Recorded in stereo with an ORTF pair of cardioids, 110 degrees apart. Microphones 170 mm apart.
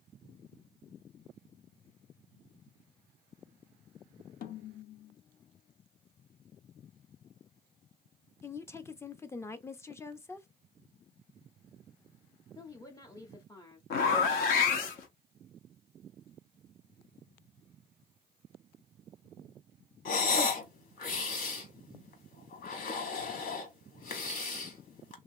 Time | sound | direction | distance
4.4 | a snare drum | 65° left | 0.6 m
8.4 | a woman speaking | 15° left | 0.6 m
12.6 | a woman speaking | 20° left | 0.9 m
13.9 | a zipper | 65° left | 1.0 m
20.1 | breathing | 60° left | 1.4 m